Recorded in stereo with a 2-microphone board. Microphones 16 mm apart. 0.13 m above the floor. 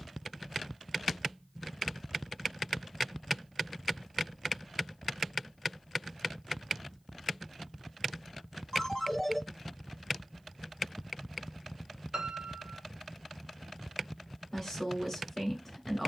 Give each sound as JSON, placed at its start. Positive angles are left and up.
{"t": 8.7, "sound": "a ringtone", "side_deg": 25, "distance_m": 1.5}
{"t": 12.1, "sound": "a piano", "side_deg": -65, "distance_m": 0.9}
{"t": 14.5, "sound": "a woman speaking", "side_deg": 15, "distance_m": 1.4}